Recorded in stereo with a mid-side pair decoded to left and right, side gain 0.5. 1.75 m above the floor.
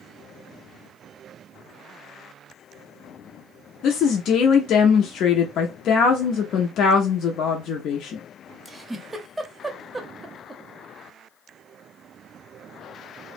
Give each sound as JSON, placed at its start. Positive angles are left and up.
{"t": 3.8, "sound": "a woman speaking", "azimuth_deg": 65, "distance_m": 0.5}
{"t": 8.7, "sound": "a giggle", "azimuth_deg": -20, "distance_m": 0.6}